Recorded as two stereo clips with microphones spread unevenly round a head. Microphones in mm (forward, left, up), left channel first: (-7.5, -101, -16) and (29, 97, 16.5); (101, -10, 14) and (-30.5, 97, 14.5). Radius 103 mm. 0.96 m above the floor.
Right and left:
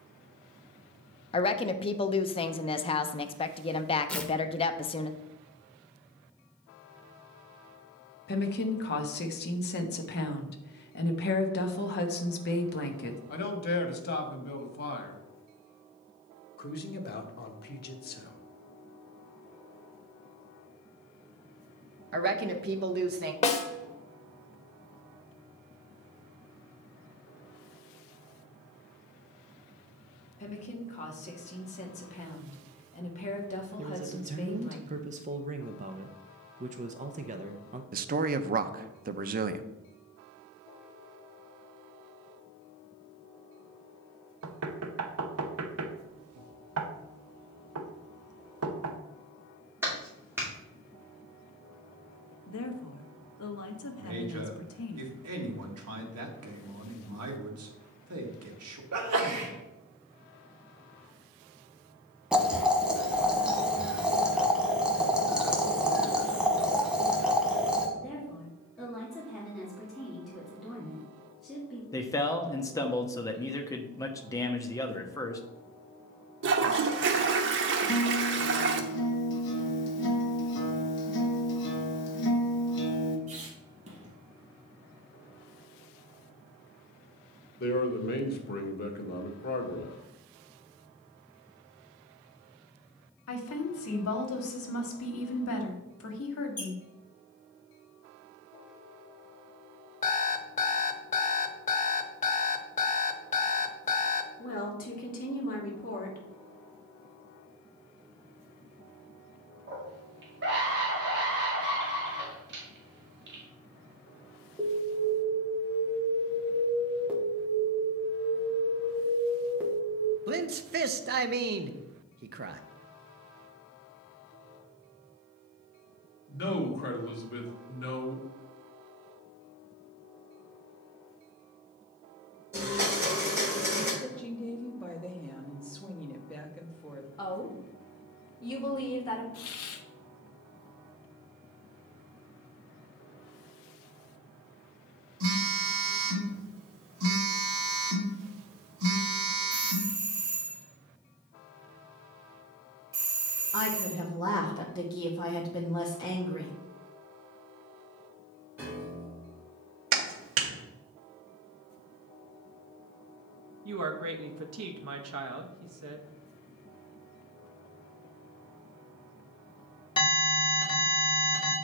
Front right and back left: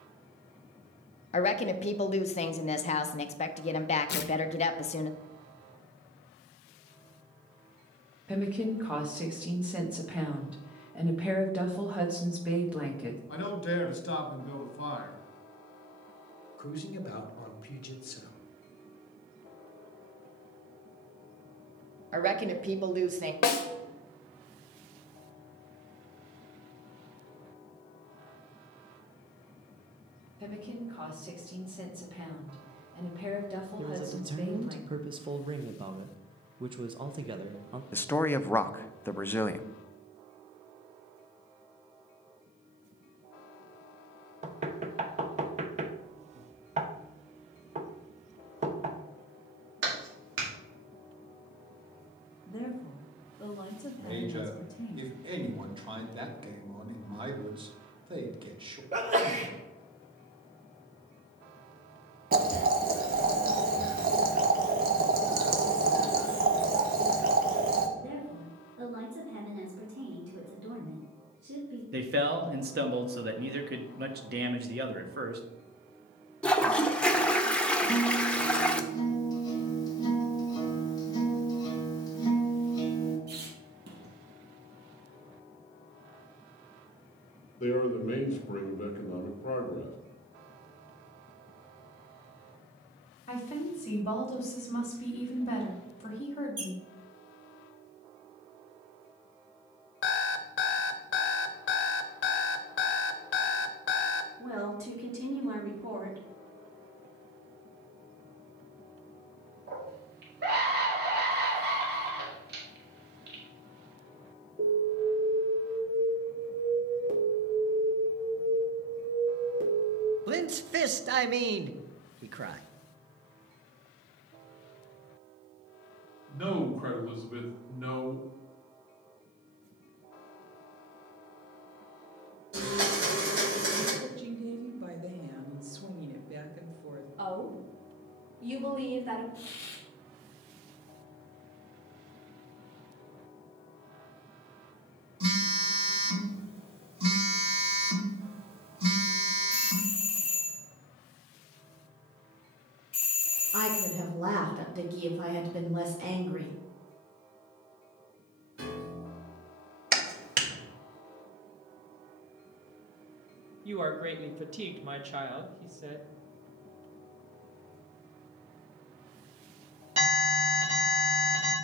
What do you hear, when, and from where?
1.3 s a woman speaking: 65° right, 0.6 m
4.1 s tearing paper: 20° right, 0.7 m
8.3 s a woman speaking: 135° right, 1.1 m
13.3 s a man speaking: 65° right, 1.4 m
16.6 s a man speaking: 70° right, 1.1 m
22.1 s a woman speaking: 120° left, 1.1 m
23.4 s a snare drum: 60° right, 1.2 m
30.4 s a woman speaking: 155° right, 1.8 m
33.8 s a man speaking: 115° left, 0.6 m
37.9 s a man speaking: 35° left, 0.6 m
44.4 s knocking: 90° left, 0.9 m
49.8 s a clap: 160° left, 2.5 m
52.5 s a woman speaking: 110° right, 1.2 m
54.0 s a man speaking: 85° left, 1.7 m
58.9 s a sneeze: 95° left, 2 m
62.3 s boiling: 155° left, 1.1 m
68.0 s a woman speaking: 170° left, 1.8 m
71.9 s a man speaking: 175° right, 1.0 m
76.4 s a toilet flushing: 45° left, 0.9 m
77.8 s a guitar: 110° right, 1.4 m
83.3 s a squeak: 130° left, 2 m
87.6 s a man speaking: 85° right, 1.4 m
93.3 s a woman speaking: 100° right, 1.9 m
96.6 s a squeak: straight behind, 3.5 m
100.0 s an alarm clock: 45° right, 0.8 m
104.4 s a woman speaking: 145° right, 2 m
109.7 s a scream: 120° left, 1.9 m
114.6 s an alarm: 170° left, 1.8 m
120.3 s a man speaking: 125° left, 0.6 m
126.3 s a man speaking: 135° right, 1.9 m
132.5 s a blender: 160° left, 4.5 m
134.0 s a woman speaking: 175° left, 1.3 m
137.2 s a woman speaking: 170° right, 2 m
139.3 s a hiss: 120° right, 1.0 m
145.2 s a phone buzzing: 85° left, 2.5 m
149.5 s a doorbell: 5° left, 0.9 m
153.5 s a woman speaking: 170° right, 1.3 m
158.6 s a piano: 160° left, 3 m
159.9 s a clap: 110° left, 2.5 m
163.7 s a woman speaking: 95° left, 1.0 m
170.0 s an alarm: 165° right, 3 m